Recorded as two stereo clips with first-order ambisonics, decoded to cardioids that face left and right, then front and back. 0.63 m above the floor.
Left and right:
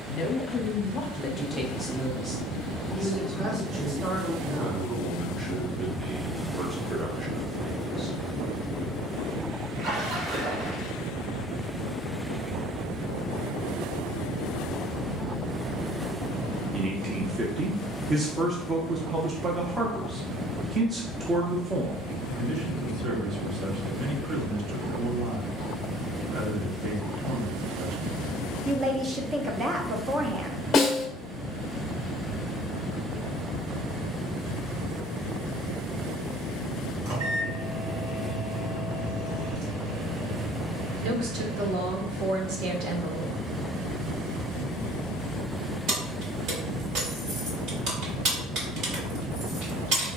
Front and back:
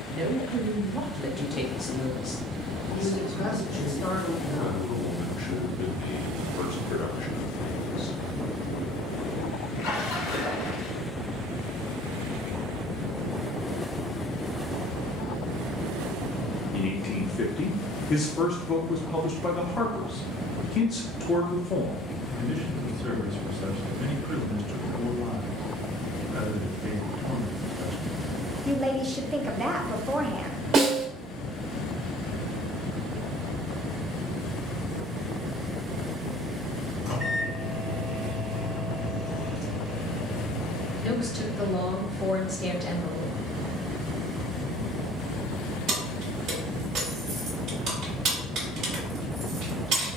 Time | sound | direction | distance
0.1 | a woman speaking | 120° left | 1.0 m
2.9 | a man speaking | 30° right | 1.2 m
4.6 | a man speaking | 15° right | 0.9 m
9.8 | a splash | 35° right | 1.5 m
16.7 | a man speaking | 40° right | 0.5 m
22.3 | a man speaking | 110° right | 1.4 m
28.6 | a woman speaking | 120° right | 0.5 m
30.7 | a snare drum | 150° left | 1.0 m
37.0 | a microwave | 75° right | 1.7 m
41.0 | a woman speaking | 90° right | 1.3 m
45.9 | keys jangling | 130° right | 1.7 m